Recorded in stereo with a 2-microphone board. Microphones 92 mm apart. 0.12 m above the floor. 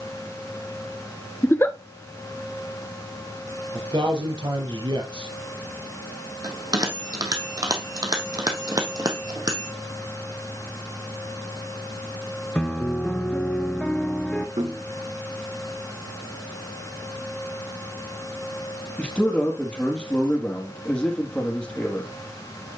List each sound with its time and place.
1.4 s a giggle: 25° left (ahead or behind), 0.5 m
3.7 s a man speaking: 60° right (ahead or behind), 3 m
6.4 s a bell: 45° right (ahead or behind), 2 m
12.6 s a piano: 10° left (ahead or behind), 0.8 m
14.6 s knocking: 75° right (ahead or behind), 4 m
19.0 s a man speaking: 10° left (ahead or behind), 3 m